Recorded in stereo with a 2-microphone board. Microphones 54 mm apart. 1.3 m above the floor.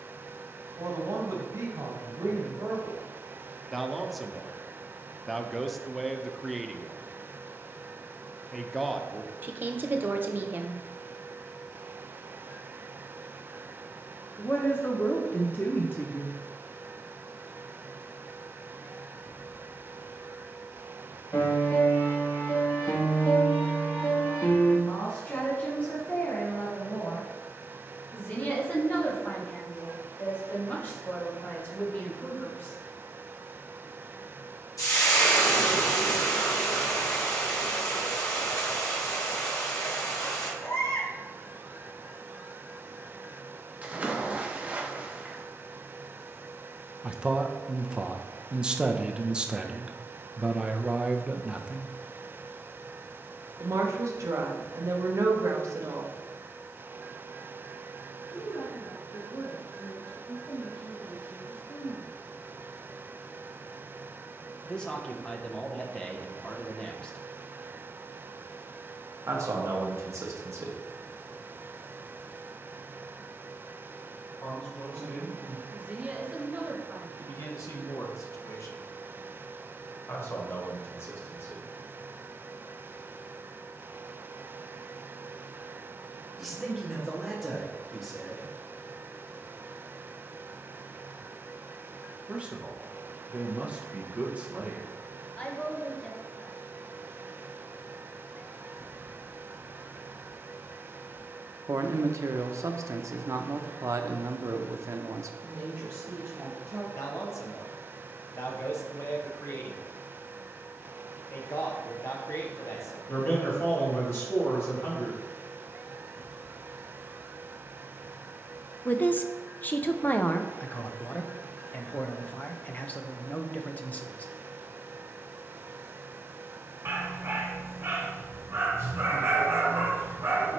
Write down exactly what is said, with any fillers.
Well, the one with the peacock, the green and purple. Thou lonesome one, thou goest the way of the creating one. A god will... She came to the door to meet him. What has the world been doing to you? All stratagems are fair in love and war. Zinnia is another fine candidate that has been much spoiled by its would-be improvers. I thought and thought and studied and studied, but I arrived at nothing. The marsh was dry, and there were no grouse at all. This occupied them all that day and part of the next. I saw no inconsistency. Hans was new. Zinnia is another fine. He began to see more of the situation. I saw no inconsistency. He's thinking of the letter, he said. First of all, there must be good slaves. I've always said. For an immaterial substance is not multiplied in number within one's nature's speech had to tell. Thou lonesome one, thou goest the way of the creating one. A god wilt thou create for thyself. Your men are falling by the scores and hundred. With this, she took my arm. I call it water, and pour it on the fire, and absolutely no difference in seeds.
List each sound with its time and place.
0.8 s a man speaking: 75° right (ahead or behind), 1.4 m
3.7 s a man speaking: centre (ahead or behind), 0.6 m
9.4 s a woman speaking: 35° right (ahead or behind), 0.7 m
14.4 s a woman speaking: 35° left (ahead or behind), 0.7 m
21.3 s a piano: 75° left (ahead or behind), 1.3 m
24.9 s a woman speaking: 35° left (ahead or behind), 1.3 m
28.1 s a woman speaking: 35° left (ahead or behind), 1.9 m
34.8 s frying: 75° left (ahead or behind), 1.5 m
40.6 s a baby crying: 80° left, 2 m
43.8 s a splash: 25° right (ahead or behind), 0.9 m
47.0 s a man speaking: 15° right (ahead or behind), 0.7 m
53.6 s a woman speaking: 65° right (ahead or behind), 1.1 m
58.3 s a woman speaking: 90° left, 1.1 m
64.7 s a man speaking: 20° left (ahead or behind), 0.9 m
69.3 s a man speaking: 65° right (ahead or behind), 1.3 m
74.4 s a man speaking: 45° left (ahead or behind), 2.0 m
75.7 s a woman speaking: 25° right (ahead or behind), 1.4 m
77.2 s a man speaking: 60° left (ahead or behind), 1.1 m
80.1 s a man speaking: 50° left (ahead or behind), 1.3 m
86.4 s a man speaking: centre (ahead or behind), 2 m
92.3 s a man speaking: 20° right (ahead or behind), 1.0 m
95.4 s a woman speaking: 25° left (ahead or behind), 1.3 m
101.7 s a man speaking: 60° right (ahead or behind), 0.6 m
105.4 s a woman speaking: 40° right (ahead or behind), 1.8 m
107.0 s a man speaking: 55° left (ahead or behind), 1.2 m
113.1 s a man speaking: 50° left (ahead or behind), 2.5 m
118.8 s a woman speaking: 30° left (ahead or behind), 0.5 m
120.6 s a man speaking: 25° left (ahead or behind), 0.6 m
126.8 s a dog barking: 50° right (ahead or behind), 1.5 m